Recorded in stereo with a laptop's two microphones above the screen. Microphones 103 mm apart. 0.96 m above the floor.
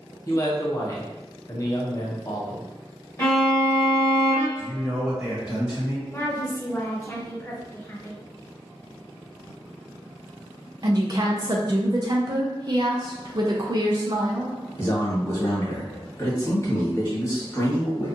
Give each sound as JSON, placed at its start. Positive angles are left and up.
{"t": 0.3, "sound": "a man speaking", "side_deg": 30, "distance_m": 0.6}
{"t": 3.2, "sound": "a violin", "side_deg": 20, "distance_m": 0.9}
{"t": 4.6, "sound": "a man speaking", "side_deg": -10, "distance_m": 1.1}
{"t": 6.1, "sound": "a woman speaking", "side_deg": 25, "distance_m": 0.6}
{"t": 10.8, "sound": "a woman speaking", "side_deg": -45, "distance_m": 0.5}
{"t": 14.8, "sound": "a man speaking", "side_deg": 30, "distance_m": 1.2}